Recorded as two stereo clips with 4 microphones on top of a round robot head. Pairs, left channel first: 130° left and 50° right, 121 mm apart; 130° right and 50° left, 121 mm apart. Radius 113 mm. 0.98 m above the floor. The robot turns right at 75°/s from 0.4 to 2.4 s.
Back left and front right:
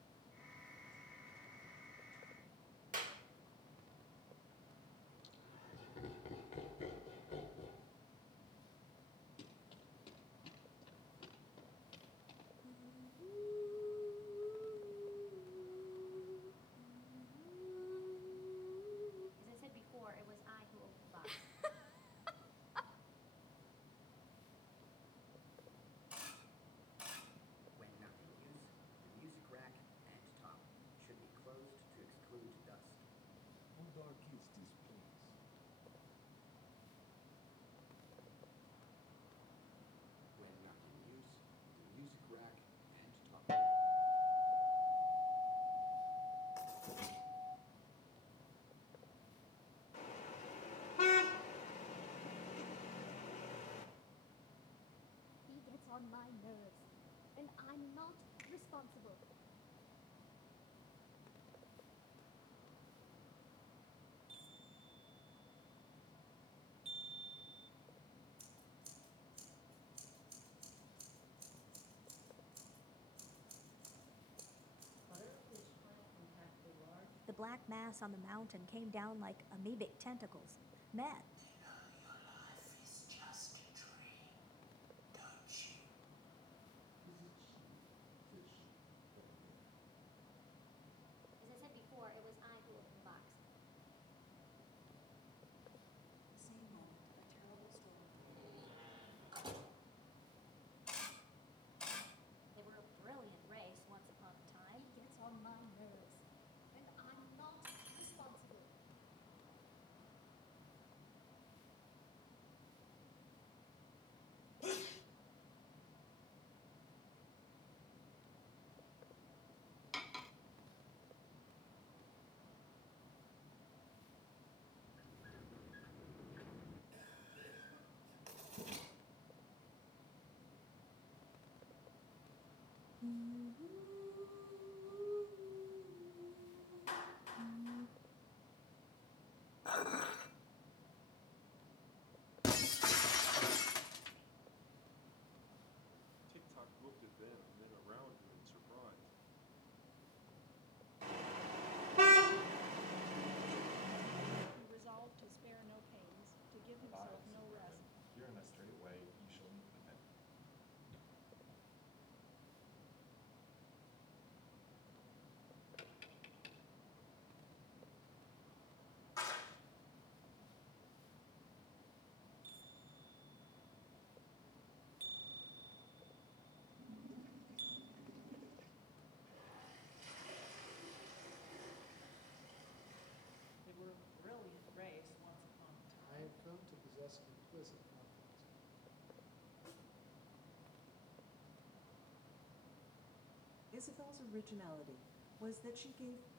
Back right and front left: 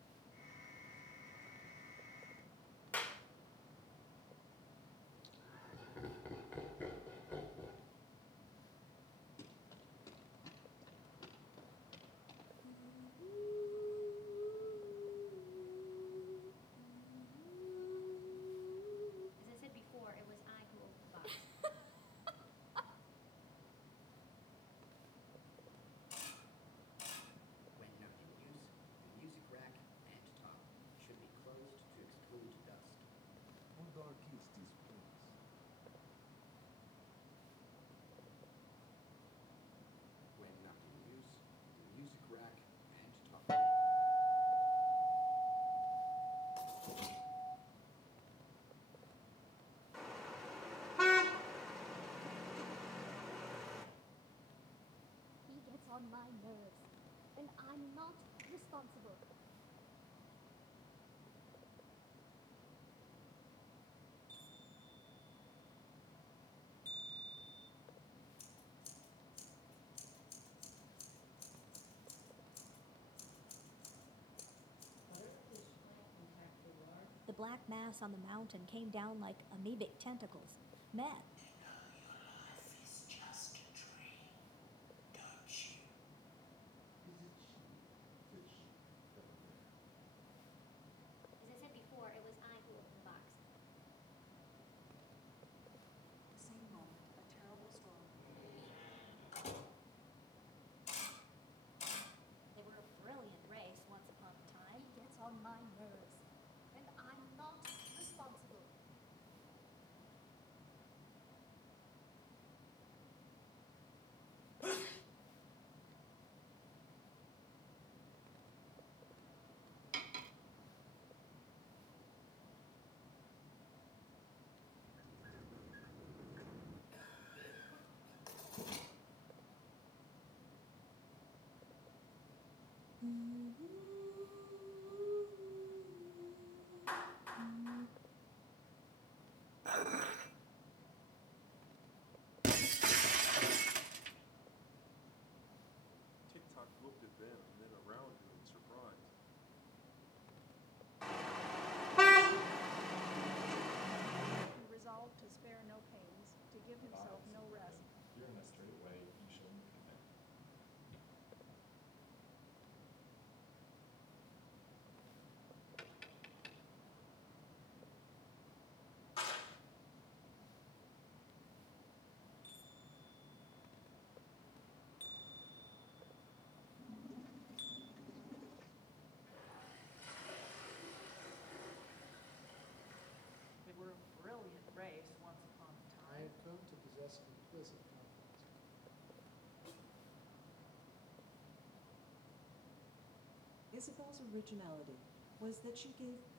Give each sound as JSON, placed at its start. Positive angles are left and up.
{"t": 2.9, "sound": "a clap", "azimuth_deg": -50, "distance_m": 2.5}
{"t": 5.2, "sound": "laughter", "azimuth_deg": 155, "distance_m": 4.0}
{"t": 9.4, "sound": "running footsteps", "azimuth_deg": 165, "distance_m": 6.5}
{"t": 12.6, "sound": "singing", "azimuth_deg": -155, "distance_m": 1.8}
{"t": 19.4, "sound": "a woman speaking", "azimuth_deg": -125, "distance_m": 2.5}
{"t": 21.2, "sound": "laughter", "azimuth_deg": 30, "distance_m": 0.9}
{"t": 26.1, "sound": "a camera shutter", "azimuth_deg": -130, "distance_m": 6.5}
{"t": 27.8, "sound": "a man speaking", "azimuth_deg": -120, "distance_m": 4.0}
{"t": 33.8, "sound": "a man speaking", "azimuth_deg": 115, "distance_m": 1.2}
{"t": 40.4, "sound": "a man speaking", "azimuth_deg": -90, "distance_m": 3.5}
{"t": 43.5, "sound": "a guitar", "azimuth_deg": -75, "distance_m": 0.9}
{"t": 46.6, "sound": "writing", "azimuth_deg": -165, "distance_m": 7.0}
{"t": 49.9, "sound": "a car horn", "azimuth_deg": 145, "distance_m": 5.5}
{"t": 55.5, "sound": "a woman speaking", "azimuth_deg": 100, "distance_m": 0.5}
{"t": 58.4, "sound": "a finger snap", "azimuth_deg": 35, "distance_m": 4.5}
{"t": 64.3, "sound": "a chime", "azimuth_deg": -10, "distance_m": 1.1}
{"t": 68.4, "sound": "scissors", "azimuth_deg": -90, "distance_m": 6.5}
{"t": 75.1, "sound": "a woman speaking", "azimuth_deg": -125, "distance_m": 5.5}
{"t": 77.3, "sound": "a woman speaking", "azimuth_deg": 15, "distance_m": 1.0}
{"t": 81.4, "sound": "whispering", "azimuth_deg": -110, "distance_m": 5.0}
{"t": 87.0, "sound": "a man speaking", "azimuth_deg": -25, "distance_m": 5.5}
{"t": 91.4, "sound": "a woman speaking", "azimuth_deg": -105, "distance_m": 3.5}
{"t": 96.3, "sound": "a woman speaking", "azimuth_deg": 145, "distance_m": 8.5}
{"t": 98.2, "sound": "a door slam", "azimuth_deg": -105, "distance_m": 10.0}
{"t": 100.9, "sound": "a camera shutter", "azimuth_deg": -150, "distance_m": 6.0}
{"t": 102.5, "sound": "a woman speaking", "azimuth_deg": 5, "distance_m": 2.5}
{"t": 104.8, "sound": "a woman speaking", "azimuth_deg": 140, "distance_m": 6.5}
{"t": 107.6, "sound": "cutlery clinking", "azimuth_deg": -125, "distance_m": 3.0}
{"t": 114.6, "sound": "a sneeze", "azimuth_deg": 155, "distance_m": 1.6}
{"t": 119.9, "sound": "cutlery clinking", "azimuth_deg": 35, "distance_m": 0.5}
{"t": 124.8, "sound": "a sliding door", "azimuth_deg": 70, "distance_m": 0.5}
{"t": 126.9, "sound": "a cough", "azimuth_deg": -50, "distance_m": 10.0}
{"t": 128.3, "sound": "writing", "azimuth_deg": -75, "distance_m": 6.5}
{"t": 133.0, "sound": "singing", "azimuth_deg": 10, "distance_m": 2.0}
{"t": 136.9, "sound": "a clap", "azimuth_deg": 155, "distance_m": 6.5}
{"t": 139.7, "sound": "dishes clattering", "azimuth_deg": 80, "distance_m": 0.7}
{"t": 142.4, "sound": "breaking glass", "azimuth_deg": 70, "distance_m": 0.7}
{"t": 146.3, "sound": "a man speaking", "azimuth_deg": -85, "distance_m": 1.9}
{"t": 151.0, "sound": "a car horn", "azimuth_deg": -40, "distance_m": 5.0}
{"t": 154.6, "sound": "a woman speaking", "azimuth_deg": -15, "distance_m": 1.1}
{"t": 156.8, "sound": "a man speaking", "azimuth_deg": -135, "distance_m": 7.0}
{"t": 160.9, "sound": "footsteps", "azimuth_deg": -105, "distance_m": 1.6}
{"t": 165.8, "sound": "tapping", "azimuth_deg": 150, "distance_m": 3.0}
{"t": 169.2, "sound": "a clap", "azimuth_deg": -170, "distance_m": 2.5}
{"t": 172.4, "sound": "a chime", "azimuth_deg": -55, "distance_m": 1.1}
{"t": 176.8, "sound": "a splash", "azimuth_deg": -40, "distance_m": 0.6}
{"t": 179.3, "sound": "a toilet flushing", "azimuth_deg": -55, "distance_m": 8.0}
{"t": 183.7, "sound": "a woman speaking", "azimuth_deg": 130, "distance_m": 5.5}
{"t": 186.1, "sound": "a man speaking", "azimuth_deg": 0, "distance_m": 3.5}
{"t": 189.7, "sound": "a snare drum", "azimuth_deg": -165, "distance_m": 8.0}
{"t": 193.7, "sound": "a woman speaking", "azimuth_deg": 15, "distance_m": 1.6}